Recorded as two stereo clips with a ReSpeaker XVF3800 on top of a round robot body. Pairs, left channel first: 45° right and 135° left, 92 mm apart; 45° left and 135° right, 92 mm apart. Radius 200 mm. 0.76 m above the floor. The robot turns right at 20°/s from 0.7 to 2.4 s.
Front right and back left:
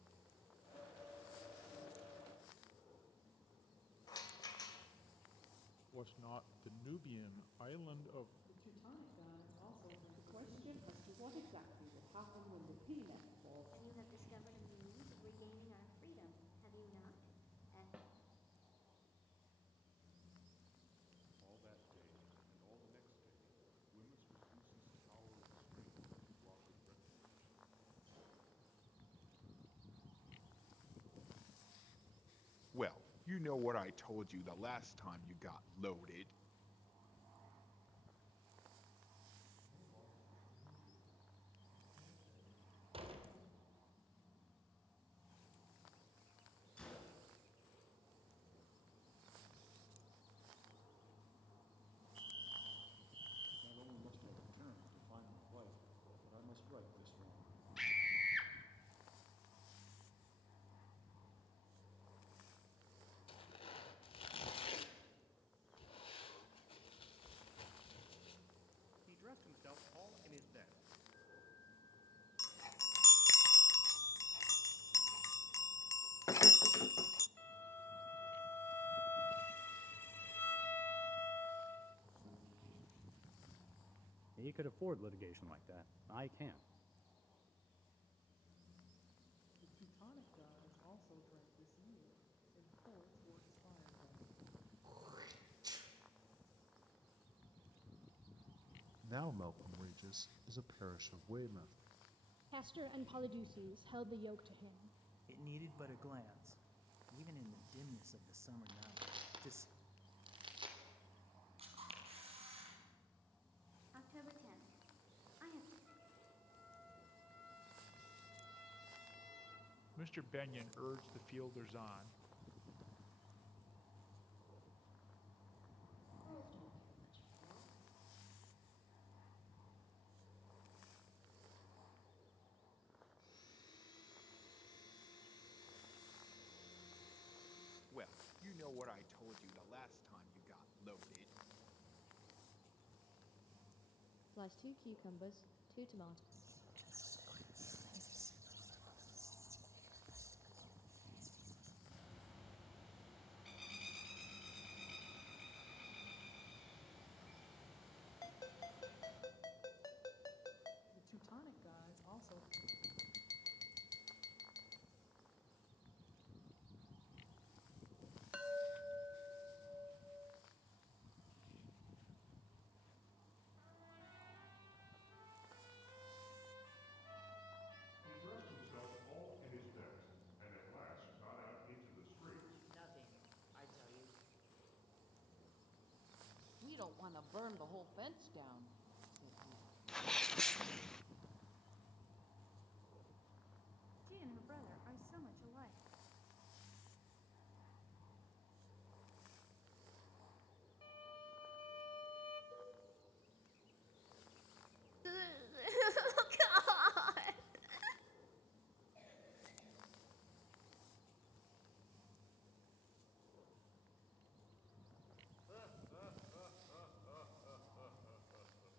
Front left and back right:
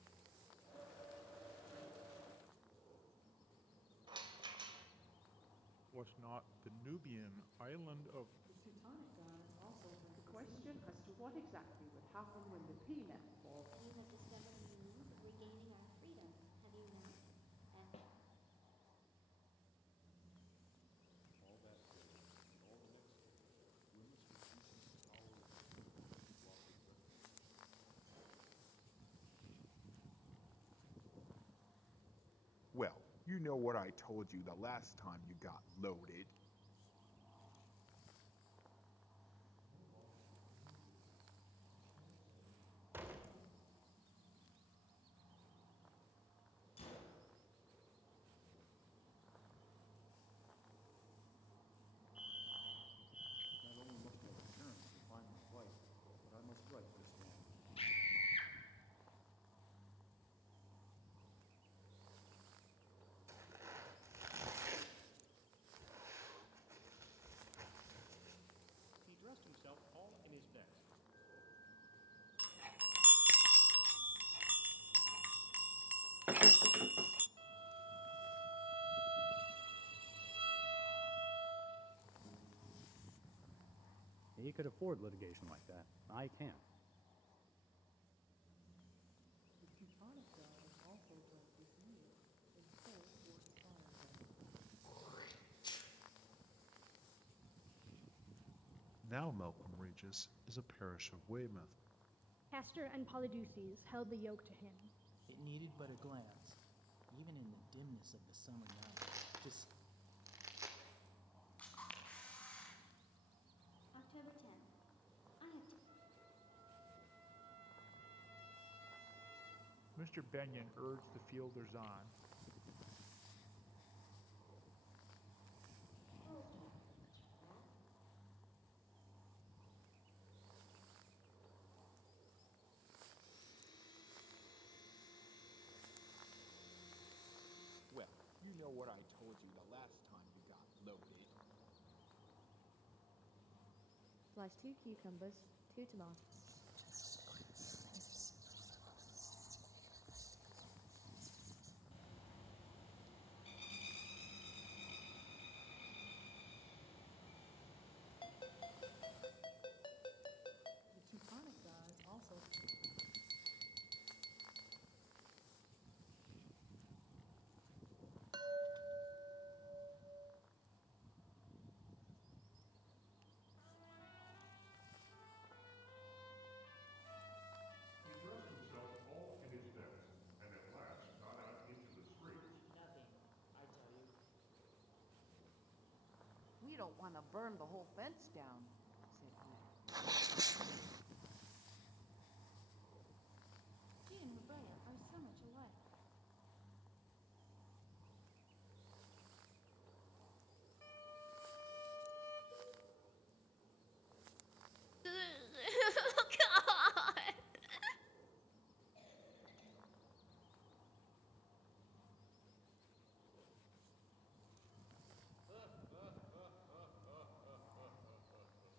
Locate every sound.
4.1 s a rattle: 95° right, 1.6 m
5.9 s a man speaking: 70° right, 0.7 m
8.4 s a woman speaking: 80° right, 2.5 m
10.2 s a woman speaking: 145° left, 2 m
13.7 s a woman speaking: 105° right, 2.5 m
17.9 s a snare drum: 55° left, 1.5 m
21.4 s a man speaking: 65° left, 2 m
28.1 s a gunshot: 170° left, 9.5 m
32.7 s a man speaking: 45° left, 0.6 m
39.6 s a man speaking: 150° right, 6.5 m
42.9 s a door slam: 155° left, 3 m
46.8 s a gunshot: 35° left, 5 m
52.1 s a fire alarm: 145° left, 8.5 m
53.6 s a man speaking: 105° left, 2.5 m
57.8 s a scream: 50° left, 4 m
63.3 s tearing paper: 70° right, 1.1 m
69.1 s a man speaking: 160° right, 1.4 m
71.1 s a flute: 15° left, 9 m
72.4 s a chime: 75° right, 0.5 m
77.4 s a violin: 110° right, 0.7 m
82.2 s a guitar: 100° left, 7 m
84.4 s a man speaking: 175° right, 0.5 m
89.6 s a woman speaking: 100° right, 1.7 m
94.8 s throat clearing: 90° left, 2.5 m
99.0 s a man speaking: 140° left, 0.7 m
102.5 s a woman speaking: 155° left, 0.7 m
105.3 s a man speaking: 165° right, 1.3 m
108.7 s crushing: 165° left, 3.5 m
111.6 s a camera shutter: 120° left, 4.5 m
113.9 s a woman speaking: 65° left, 3.5 m
115.8 s a trumpet: 130° right, 5.5 m
120.0 s a man speaking: 130° right, 1.1 m
126.2 s a woman speaking: 5° right, 5.5 m
133.2 s a blender: straight ahead, 2.0 m
137.9 s a man speaking: 130° right, 0.8 m
144.3 s a woman speaking: 75° right, 0.7 m
146.3 s whispering: 175° right, 0.5 m
151.9 s a bird: 50° left, 7 m
158.2 s a ringtone: 10° left, 1.1 m
160.9 s a woman speaking: 90° right, 2.5 m
162.5 s tapping: 95° right, 0.9 m
168.3 s a chime: 150° right, 0.9 m
173.6 s a trumpet: 90° left, 5.5 m
178.0 s a man speaking: 90° right, 9.5 m
182.7 s a woman speaking: 40° left, 3.5 m
186.6 s a woman speaking: 165° left, 1.1 m
189.9 s a sneeze: 125° right, 0.6 m
194.1 s a woman speaking: 160° right, 2 m
200.8 s a violin: 20° right, 2.5 m
202.5 s a cowbell: 10° left, 10 m
205.1 s crying: 130° left, 1.0 m
208.9 s a cough: 25° left, 5.5 m
215.5 s laughter: 110° right, 3.5 m